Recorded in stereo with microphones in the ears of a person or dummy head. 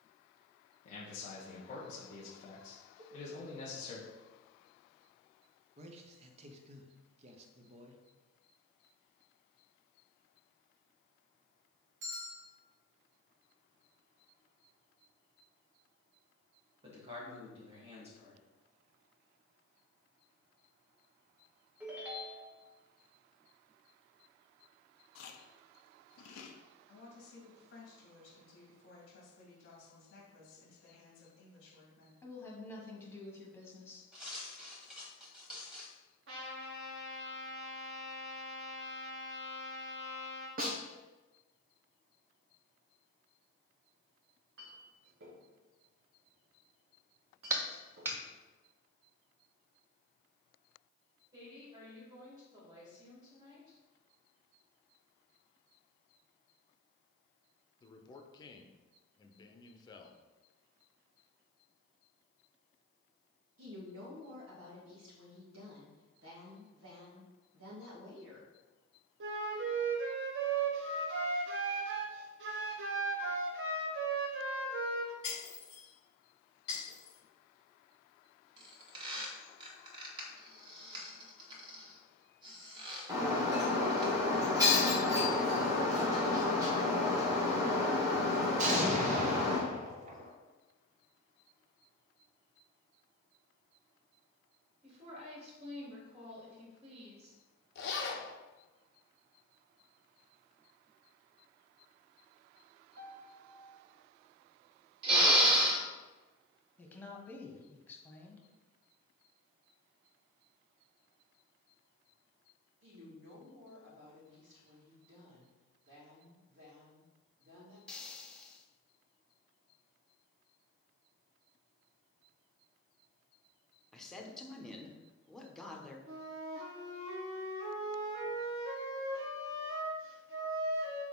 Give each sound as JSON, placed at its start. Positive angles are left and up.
{"t": 0.8, "sound": "a man speaking", "side_deg": 40, "distance_m": 1.1}
{"t": 3.0, "sound": "a cowbell", "side_deg": -25, "distance_m": 1.1}
{"t": 5.8, "sound": "a man speaking", "side_deg": -40, "distance_m": 0.9}
{"t": 12.0, "sound": "a bell", "side_deg": -65, "distance_m": 1.1}
{"t": 16.8, "sound": "a man speaking", "side_deg": -30, "distance_m": 1.8}
{"t": 21.8, "sound": "a ringtone", "side_deg": -5, "distance_m": 1.3}
{"t": 25.1, "sound": "chewing", "side_deg": 85, "distance_m": 0.8}
{"t": 26.9, "sound": "a woman speaking", "side_deg": 70, "distance_m": 2.5}
{"t": 32.2, "sound": "a woman speaking", "side_deg": 15, "distance_m": 1.2}
{"t": 34.1, "sound": "cutlery clinking", "side_deg": -5, "distance_m": 1.5}
{"t": 36.3, "sound": "a trumpet", "side_deg": -70, "distance_m": 1.3}
{"t": 40.6, "sound": "a snare drum", "side_deg": -45, "distance_m": 0.9}
{"t": 44.6, "sound": "a clink", "side_deg": -60, "distance_m": 1.4}
{"t": 47.5, "sound": "a clap", "side_deg": -15, "distance_m": 1.1}
{"t": 51.3, "sound": "a woman speaking", "side_deg": -20, "distance_m": 2.5}
{"t": 57.8, "sound": "a man speaking", "side_deg": 25, "distance_m": 0.9}
{"t": 63.6, "sound": "a woman speaking", "side_deg": -80, "distance_m": 2.0}
{"t": 69.2, "sound": "a flute", "side_deg": -65, "distance_m": 0.7}
{"t": 75.2, "sound": "breaking glass", "side_deg": 30, "distance_m": 3.0}
{"t": 78.6, "sound": "a squeak", "side_deg": -30, "distance_m": 1.5}
{"t": 83.1, "sound": "breaking glass", "side_deg": -20, "distance_m": 2.0}
{"t": 88.6, "sound": "an explosion", "side_deg": -45, "distance_m": 1.0}
{"t": 94.8, "sound": "a woman speaking", "side_deg": -35, "distance_m": 2.0}
{"t": 97.8, "sound": "a zipper", "side_deg": 65, "distance_m": 1.2}
{"t": 103.0, "sound": "a piano", "side_deg": -55, "distance_m": 1.4}
{"t": 105.0, "sound": "a drill", "side_deg": -30, "distance_m": 1.9}
{"t": 106.8, "sound": "a man speaking", "side_deg": 5, "distance_m": 1.2}
{"t": 112.8, "sound": "a woman speaking", "side_deg": -70, "distance_m": 2.5}
{"t": 117.9, "sound": "frying", "side_deg": 5, "distance_m": 0.7}
{"t": 123.9, "sound": "a man speaking", "side_deg": 0, "distance_m": 1.0}
{"t": 126.1, "sound": "a flute", "side_deg": -75, "distance_m": 1.3}